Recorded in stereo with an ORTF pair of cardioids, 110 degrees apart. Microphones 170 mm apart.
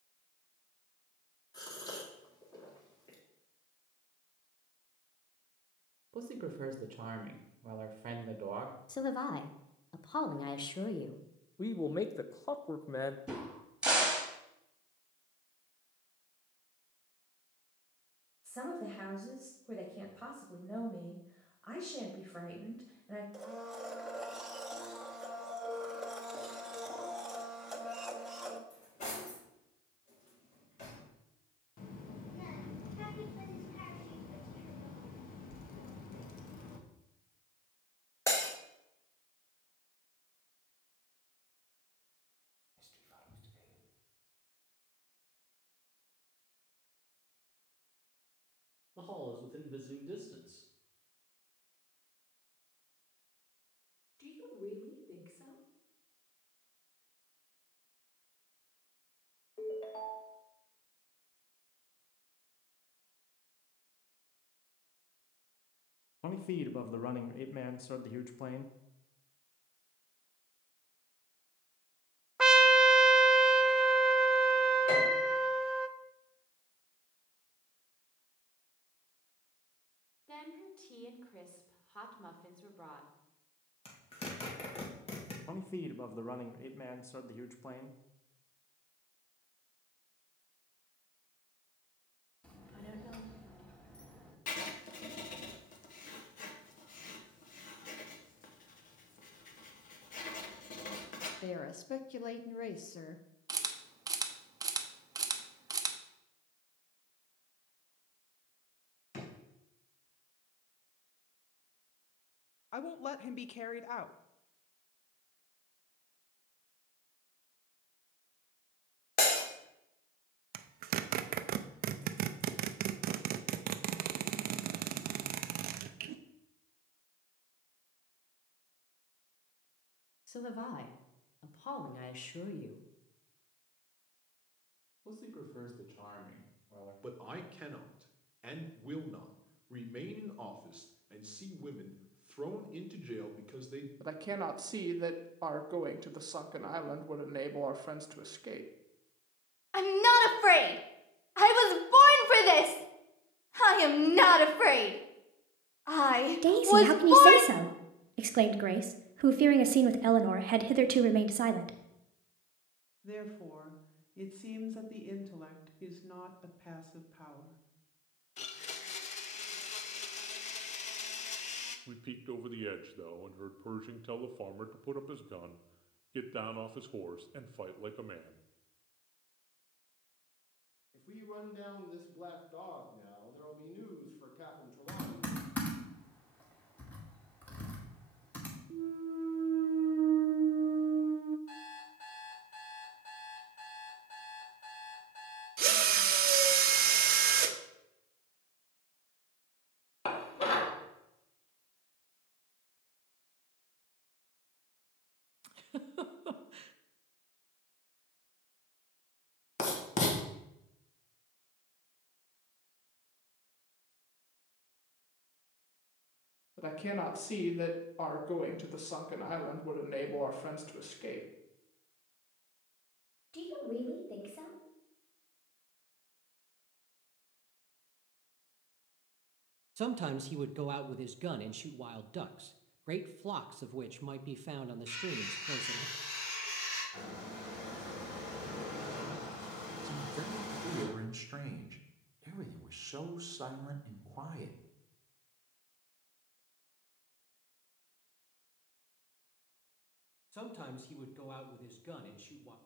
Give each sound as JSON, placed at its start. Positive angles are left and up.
{"t": 1.5, "sound": "a gasp", "azimuth_deg": 25, "distance_m": 3.0}
{"t": 6.1, "sound": "a man speaking", "azimuth_deg": -50, "distance_m": 1.0}
{"t": 8.9, "sound": "a woman speaking", "azimuth_deg": 25, "distance_m": 0.9}
{"t": 11.6, "sound": "a man speaking", "azimuth_deg": 20, "distance_m": 0.7}
{"t": 13.3, "sound": "a crack", "azimuth_deg": -5, "distance_m": 2.0}
{"t": 18.4, "sound": "a woman speaking", "azimuth_deg": 5, "distance_m": 2.5}
{"t": 23.3, "sound": "a blender", "azimuth_deg": 0, "distance_m": 1.1}
{"t": 28.7, "sound": "cutlery clinking", "azimuth_deg": 50, "distance_m": 4.0}
{"t": 31.8, "sound": "a child speaking", "azimuth_deg": 60, "distance_m": 1.6}
{"t": 38.3, "sound": "breaking glass", "azimuth_deg": 20, "distance_m": 3.0}
{"t": 42.8, "sound": "whispering", "azimuth_deg": 0, "distance_m": 2.5}
{"t": 49.0, "sound": "a man speaking", "azimuth_deg": -10, "distance_m": 1.5}
{"t": 54.2, "sound": "a woman speaking", "azimuth_deg": 20, "distance_m": 3.5}
{"t": 59.6, "sound": "a ringtone", "azimuth_deg": 30, "distance_m": 1.5}
{"t": 66.2, "sound": "a man speaking", "azimuth_deg": 70, "distance_m": 0.7}
{"t": 72.4, "sound": "a trumpet", "azimuth_deg": -5, "distance_m": 0.6}
{"t": 74.9, "sound": "a piano", "azimuth_deg": 60, "distance_m": 5.0}
{"t": 80.3, "sound": "a woman speaking", "azimuth_deg": 5, "distance_m": 2.0}
{"t": 83.8, "sound": "a zipper", "azimuth_deg": 35, "distance_m": 2.0}
{"t": 85.5, "sound": "a man speaking", "azimuth_deg": 15, "distance_m": 1.1}
{"t": 92.4, "sound": "a child speaking", "azimuth_deg": 5, "distance_m": 1.9}
{"t": 94.5, "sound": "writing", "azimuth_deg": 50, "distance_m": 1.4}
{"t": 101.4, "sound": "a woman speaking", "azimuth_deg": 50, "distance_m": 0.7}
{"t": 103.5, "sound": "a camera shutter", "azimuth_deg": -20, "distance_m": 0.8}
{"t": 109.1, "sound": "a drawer", "azimuth_deg": 50, "distance_m": 3.5}
{"t": 112.7, "sound": "a woman speaking", "azimuth_deg": 45, "distance_m": 0.5}
{"t": 119.2, "sound": "breaking glass", "azimuth_deg": 60, "distance_m": 3.0}
{"t": 120.5, "sound": "a zipper", "azimuth_deg": -60, "distance_m": 0.5}
{"t": 126.1, "sound": "a whoosh", "azimuth_deg": -65, "distance_m": 0.6}
{"t": 130.3, "sound": "a woman speaking", "azimuth_deg": 50, "distance_m": 1.4}
{"t": 135.1, "sound": "a man speaking", "azimuth_deg": 25, "distance_m": 3.5}
{"t": 137.0, "sound": "a man speaking", "azimuth_deg": -5, "distance_m": 1.5}
{"t": 144.0, "sound": "a woman speaking", "azimuth_deg": -25, "distance_m": 0.9}
{"t": 149.7, "sound": "a shout", "azimuth_deg": 15, "distance_m": 0.9}
{"t": 156.4, "sound": "a woman speaking", "azimuth_deg": -60, "distance_m": 0.8}
{"t": 163.0, "sound": "a woman speaking", "azimuth_deg": 5, "distance_m": 1.6}
{"t": 168.4, "sound": "a blender", "azimuth_deg": 45, "distance_m": 0.8}
{"t": 171.9, "sound": "a man speaking", "azimuth_deg": -30, "distance_m": 0.7}
{"t": 180.9, "sound": "a man speaking", "azimuth_deg": 50, "distance_m": 2.5}
{"t": 184.9, "sound": "typing on a keyboard", "azimuth_deg": 10, "distance_m": 2.0}
{"t": 188.7, "sound": "a clunk", "azimuth_deg": -55, "distance_m": 0.7}
{"t": 191.5, "sound": "an alarm clock", "azimuth_deg": 50, "distance_m": 4.5}
{"t": 195.6, "sound": "a drill", "azimuth_deg": -60, "distance_m": 0.8}
{"t": 200.1, "sound": "dishes clattering", "azimuth_deg": 40, "distance_m": 2.0}
{"t": 205.4, "sound": "a giggle", "azimuth_deg": -35, "distance_m": 0.5}
{"t": 209.6, "sound": "writing", "azimuth_deg": 45, "distance_m": 1.8}
{"t": 216.6, "sound": "a woman speaking", "azimuth_deg": 40, "distance_m": 1.9}
{"t": 223.3, "sound": "a woman speaking", "azimuth_deg": 15, "distance_m": 4.0}
{"t": 229.8, "sound": "a man speaking", "azimuth_deg": -45, "distance_m": 0.5}
{"t": 234.9, "sound": "cutlery clinking", "azimuth_deg": 60, "distance_m": 3.0}
{"t": 236.9, "sound": "a squeak", "azimuth_deg": 65, "distance_m": 5.0}
{"t": 239.8, "sound": "a man speaking", "azimuth_deg": -20, "distance_m": 1.2}
{"t": 250.3, "sound": "a man speaking", "azimuth_deg": 10, "distance_m": 1.5}